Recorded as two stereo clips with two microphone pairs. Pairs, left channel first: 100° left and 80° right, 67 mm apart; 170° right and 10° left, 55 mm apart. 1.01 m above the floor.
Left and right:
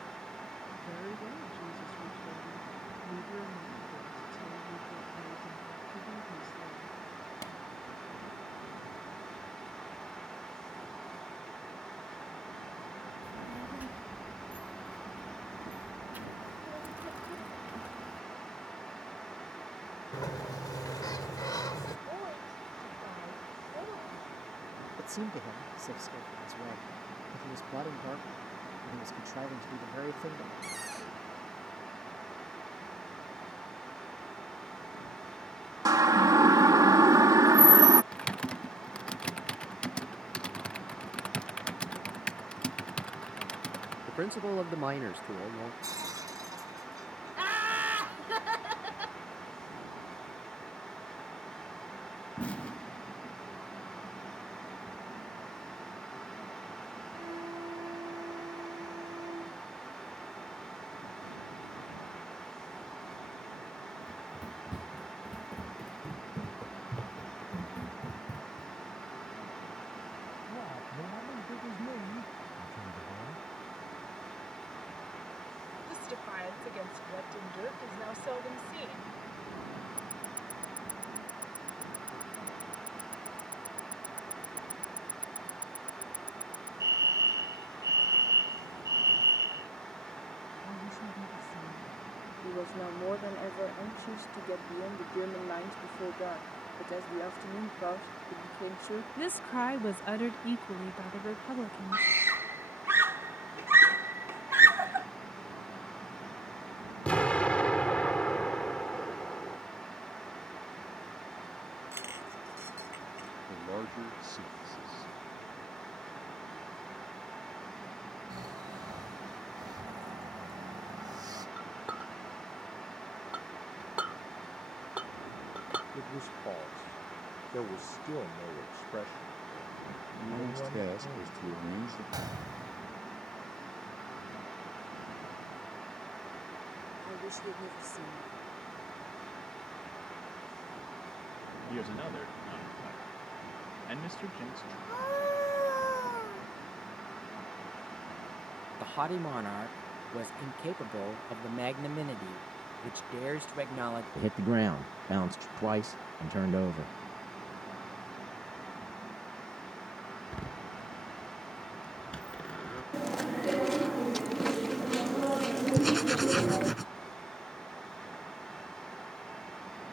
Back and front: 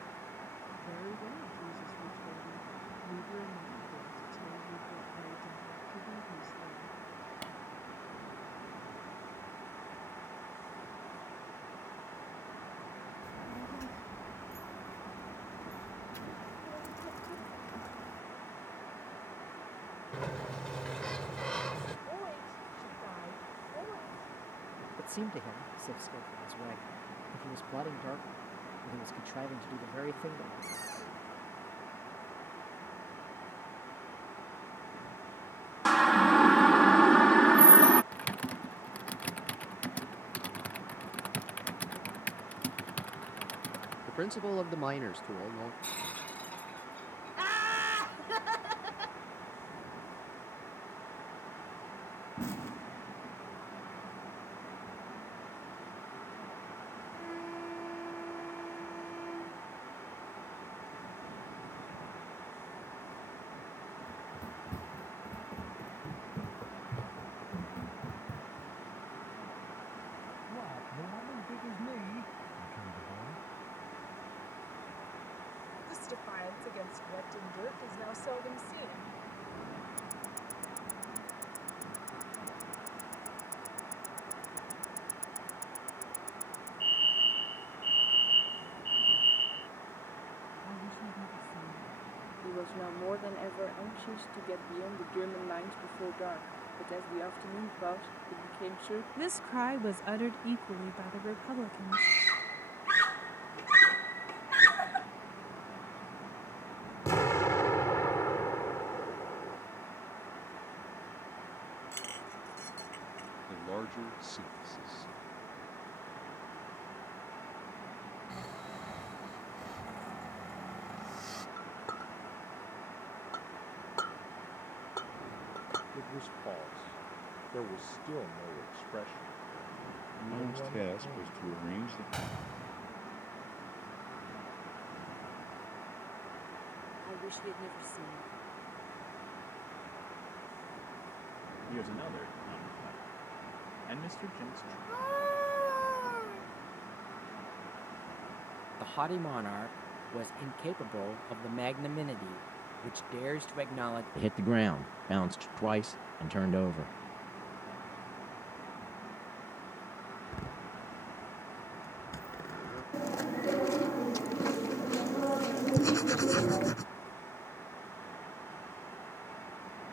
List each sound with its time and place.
0.8 s a woman speaking: straight behind
7.4 s a clap: 125° left
13.2 s a child speaking: 145° right
20.1 s a sliding door: 115° left
22.1 s a woman speaking: 75° right
25.0 s a man speaking: 45° right
30.6 s a cupboard door: 170° right
35.9 s a siren: 80° right; by 38.0 s 105° right
38.1 s typing on a keyboard: 155° left
44.1 s a man speaking: 110° right
45.8 s breaking glass: 110° right
47.4 s laughter: 20° right
52.4 s an explosion: 165° left
57.1 s a violin: 100° right
64.0 s running footsteps: 150° right; by 68.7 s 150° left
70.5 s a man speaking: 140° left
75.9 s a woman speaking: 155° right
80.0 s ticking: 150° right
86.8 s a fire alarm: 120° right
90.6 s a woman speaking: 135° left
92.4 s a woman speaking: 140° left
99.2 s a woman speaking: 40° left
101.9 s a scream: 135° right
107.1 s an explosion: 170° left
111.9 s a clink: 135° right
113.5 s a man speaking: 85° right
118.3 s snoring: 85° right
121.6 s a clink: 150° right
125.9 s a man speaking: 135° left
130.3 s a man speaking: 105° right
132.1 s a gunshot: 90° right
137.0 s a woman speaking: 40° right
141.7 s a man speaking: 170° left
144.9 s a scream: 130° left
148.8 s a man speaking: 30° right
154.2 s a man speaking: 70° right
160.3 s a door slam: 170° left
162.9 s chewing: straight behind
165.8 s writing: 175° right